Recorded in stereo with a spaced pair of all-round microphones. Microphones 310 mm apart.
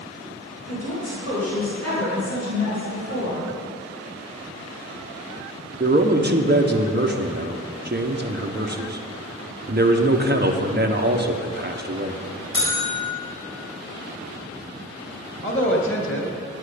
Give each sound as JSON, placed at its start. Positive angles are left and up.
{"t": 0.7, "sound": "a woman speaking", "side_deg": 60, "distance_m": 4.0}
{"t": 5.8, "sound": "a man speaking", "side_deg": -35, "distance_m": 0.9}
{"t": 12.5, "sound": "a buzzer", "side_deg": 50, "distance_m": 3.5}
{"t": 15.4, "sound": "a woman speaking", "side_deg": 45, "distance_m": 1.8}